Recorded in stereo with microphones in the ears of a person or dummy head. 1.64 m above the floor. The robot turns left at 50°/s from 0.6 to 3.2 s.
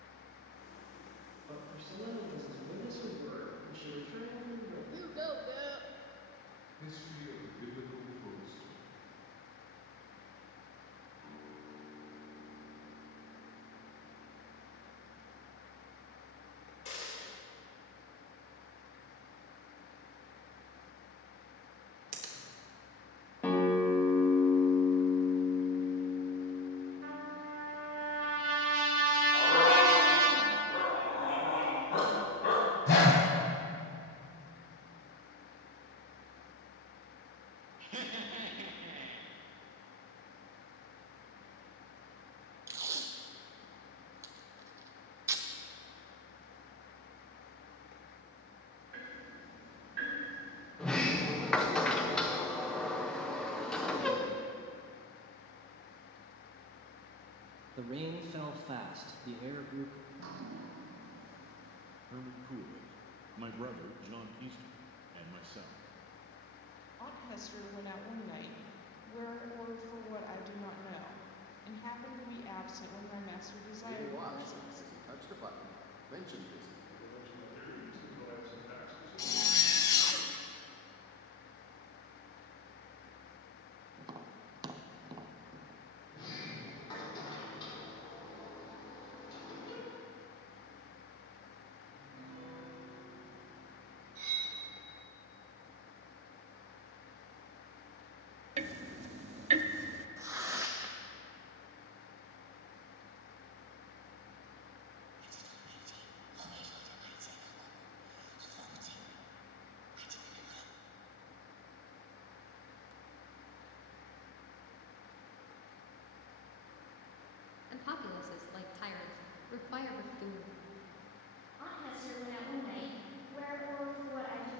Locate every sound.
1.5 s a woman speaking: 25° right, 1.9 m; by 4.8 s 110° right, 1.9 m
4.9 s a child speaking: 25° right (ahead or behind), 1.0 m
6.8 s a man speaking: 25° left (ahead or behind), 1.7 m
11.2 s a guitar: 15° right (ahead or behind), 4.5 m
16.9 s a dropped coin: 40° left (ahead or behind), 2 m
22.1 s a finger snap: 45° right (ahead or behind), 1.5 m
23.4 s a guitar: 5° left (ahead or behind), 1.6 m
27.0 s a trumpet: 85° right, 2.5 m
29.3 s a dog barking: 60° left (ahead or behind), 3.5 m
32.9 s a phone buzzing: 10° left (ahead or behind), 0.7 m
37.8 s laughter: 35° right (ahead or behind), 0.8 m
42.7 s tape being pulled: 20° right (ahead or behind), 0.7 m
48.9 s ticking: 50° right (ahead or behind), 2.5 m
50.8 s a sliding door: 10° left (ahead or behind), 0.8 m
57.8 s a man speaking: 35° right (ahead or behind), 0.5 m
60.1 s dripping: 65° right (ahead or behind), 0.5 m
62.1 s a man speaking: 25° right (ahead or behind), 0.5 m
67.0 s a woman speaking: 15° left (ahead or behind), 1.3 m
73.8 s a man speaking: 15° right (ahead or behind), 1.0 m
76.8 s a man speaking: 75° left (ahead or behind), 5 m
79.2 s a zipper: 15° left (ahead or behind), 0.9 m
84.0 s tapping: 25° right (ahead or behind), 0.6 m
86.1 s a sliding door: 25° left (ahead or behind), 5 m
91.9 s a piano: 55° right (ahead or behind), 3.5 m
94.2 s cutlery clinking: 50° right (ahead or behind), 4.5 m
98.6 s ticking: 45° right (ahead or behind), 0.5 m
100.2 s tearing paper: 10° right (ahead or behind), 0.7 m
105.2 s whispering: 40° right (ahead or behind), 1.5 m
117.7 s a woman speaking: 70° left (ahead or behind), 0.8 m
121.6 s a woman speaking: 10° left (ahead or behind), 2.5 m